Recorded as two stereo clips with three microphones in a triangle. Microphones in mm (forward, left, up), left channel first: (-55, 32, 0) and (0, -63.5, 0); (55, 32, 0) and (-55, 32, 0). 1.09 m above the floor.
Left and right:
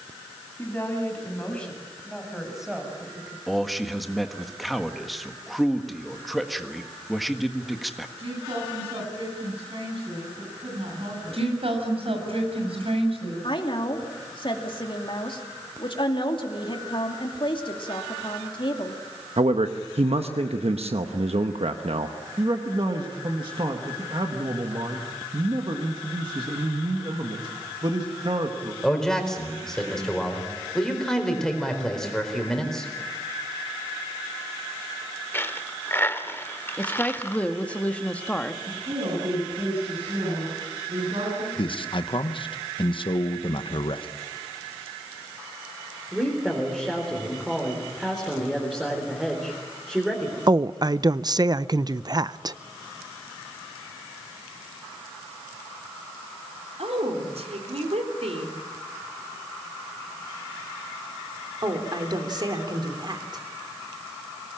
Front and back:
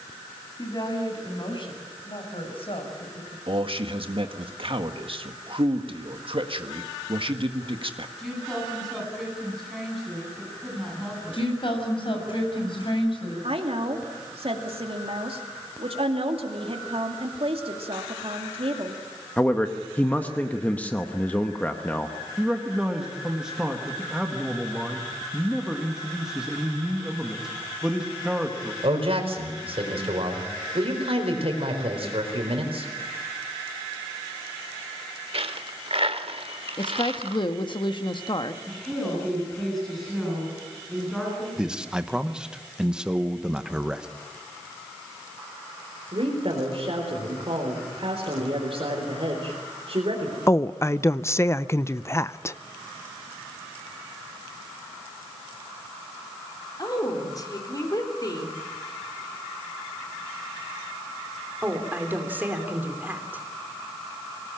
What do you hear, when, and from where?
0.6 s a woman speaking: 50° left, 7 m; by 3.4 s 10° left, 5 m
3.5 s a man speaking: 150° right, 1.6 m
8.2 s a woman speaking: 90° right, 9.5 m
11.3 s a woman speaking: 35° right, 7 m
13.4 s a woman speaking: 155° left, 2.5 m
19.4 s a man speaking: 75° right, 1.0 m
22.4 s a man speaking: 95° right, 2.0 m
28.8 s a man speaking: 155° right, 4 m
35.3 s a dropped coin: 175° right, 1.3 m
36.8 s a woman speaking: 40° left, 1.3 m
38.7 s a woman speaking: 90° right, 9.5 m
41.6 s a man speaking: 100° left, 1.1 m
46.1 s a woman speaking: 145° right, 4 m
50.5 s a woman speaking: 50° right, 0.5 m
56.8 s a woman speaking: 50° right, 4 m
61.6 s a woman speaking: 110° right, 3 m